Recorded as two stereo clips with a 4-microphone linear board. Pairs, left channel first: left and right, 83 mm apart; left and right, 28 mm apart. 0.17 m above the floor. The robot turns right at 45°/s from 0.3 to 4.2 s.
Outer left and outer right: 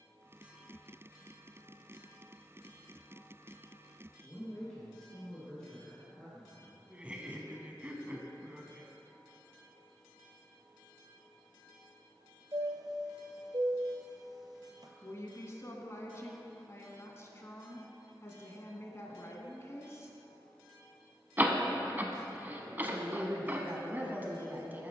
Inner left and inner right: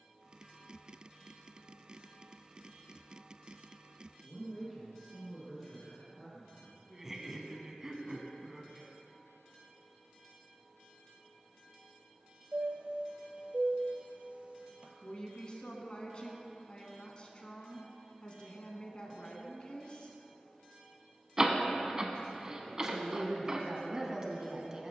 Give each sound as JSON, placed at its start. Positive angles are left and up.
{"t": 4.2, "sound": "a man speaking", "side_deg": 15, "distance_m": 2.5}
{"t": 6.9, "sound": "laughter", "side_deg": -15, "distance_m": 1.0}
{"t": 12.5, "sound": "a chime", "side_deg": -55, "distance_m": 1.1}
{"t": 15.0, "sound": "a woman speaking", "side_deg": 35, "distance_m": 1.2}
{"t": 21.4, "sound": "a door slam", "side_deg": -25, "distance_m": 0.7}
{"t": 22.8, "sound": "a woman speaking", "side_deg": -25, "distance_m": 1.0}